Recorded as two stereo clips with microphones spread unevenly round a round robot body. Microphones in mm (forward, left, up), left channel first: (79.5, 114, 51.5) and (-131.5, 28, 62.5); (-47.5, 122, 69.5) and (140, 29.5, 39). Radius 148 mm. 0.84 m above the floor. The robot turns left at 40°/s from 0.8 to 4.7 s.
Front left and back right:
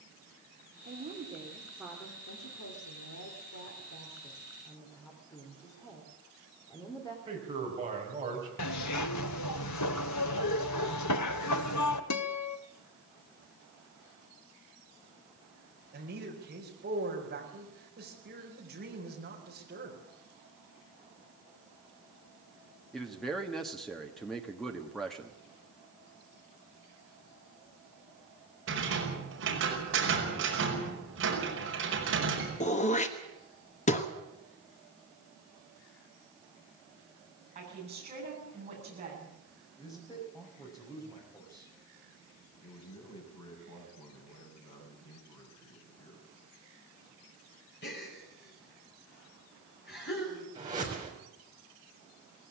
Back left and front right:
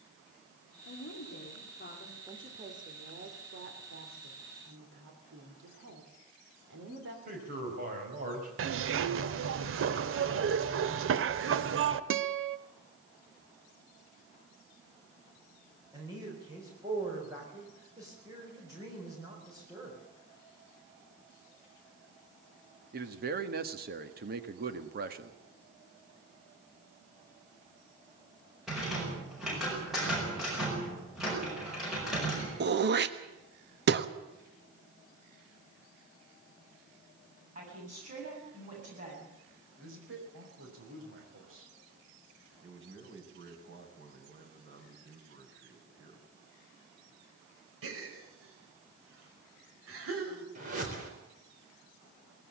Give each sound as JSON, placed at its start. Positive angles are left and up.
{"t": 0.8, "sound": "a woman speaking", "azimuth_deg": 150, "distance_m": 3.5}
{"t": 2.3, "sound": "a woman speaking", "azimuth_deg": 45, "distance_m": 3.5}
{"t": 7.2, "sound": "a man speaking", "azimuth_deg": -85, "distance_m": 5.0}
{"t": 8.6, "sound": "a zipper", "azimuth_deg": -5, "distance_m": 1.0}
{"t": 12.1, "sound": "a guitar", "azimuth_deg": 0, "distance_m": 1.0}
{"t": 15.9, "sound": "a man speaking", "azimuth_deg": -100, "distance_m": 5.0}
{"t": 22.9, "sound": "a man speaking", "azimuth_deg": -65, "distance_m": 1.3}
{"t": 28.7, "sound": "a rattle", "azimuth_deg": -115, "distance_m": 5.5}
{"t": 32.6, "sound": "throat clearing", "azimuth_deg": -30, "distance_m": 1.3}
{"t": 37.5, "sound": "a woman speaking", "azimuth_deg": -90, "distance_m": 8.0}
{"t": 39.8, "sound": "a man speaking", "azimuth_deg": -55, "distance_m": 5.0}
{"t": 42.6, "sound": "a man speaking", "azimuth_deg": -5, "distance_m": 6.5}
{"t": 47.8, "sound": "a gasp", "azimuth_deg": -30, "distance_m": 4.5}
{"t": 50.5, "sound": "a whoosh", "azimuth_deg": -85, "distance_m": 3.5}